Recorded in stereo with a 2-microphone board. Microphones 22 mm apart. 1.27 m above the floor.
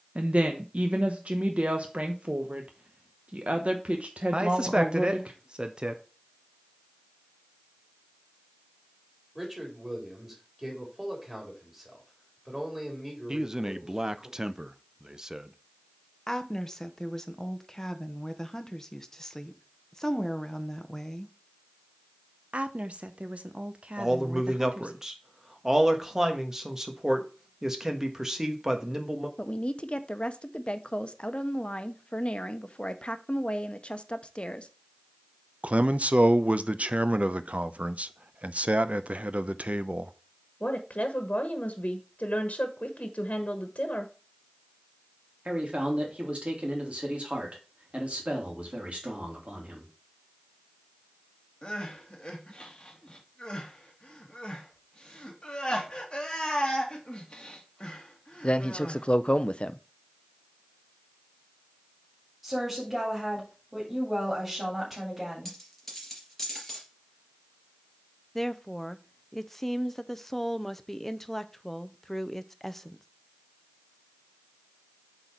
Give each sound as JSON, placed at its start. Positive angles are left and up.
{"t": 0.1, "sound": "a woman speaking", "side_deg": -70, "distance_m": 0.9}
{"t": 4.3, "sound": "a man speaking", "side_deg": -45, "distance_m": 0.6}
{"t": 9.3, "sound": "a man speaking", "side_deg": -15, "distance_m": 3.5}
{"t": 13.3, "sound": "a man speaking", "side_deg": -25, "distance_m": 0.5}
{"t": 16.3, "sound": "a woman speaking", "side_deg": 20, "distance_m": 1.0}
{"t": 22.5, "sound": "a woman speaking", "side_deg": -70, "distance_m": 0.9}
{"t": 24.0, "sound": "a man speaking", "side_deg": -20, "distance_m": 1.4}
{"t": 29.4, "sound": "a woman speaking", "side_deg": 50, "distance_m": 0.8}
{"t": 35.6, "sound": "a man speaking", "side_deg": -75, "distance_m": 0.6}
{"t": 40.6, "sound": "a woman speaking", "side_deg": 85, "distance_m": 1.2}
{"t": 45.5, "sound": "a man speaking", "side_deg": -65, "distance_m": 3.0}
{"t": 51.6, "sound": "crying", "side_deg": 35, "distance_m": 2.0}
{"t": 58.4, "sound": "a man speaking", "side_deg": 50, "distance_m": 0.5}
{"t": 62.4, "sound": "a woman speaking", "side_deg": -5, "distance_m": 3.0}
{"t": 65.5, "sound": "a dropped coin", "side_deg": 10, "distance_m": 3.0}
{"t": 68.3, "sound": "a woman speaking", "side_deg": 10, "distance_m": 0.6}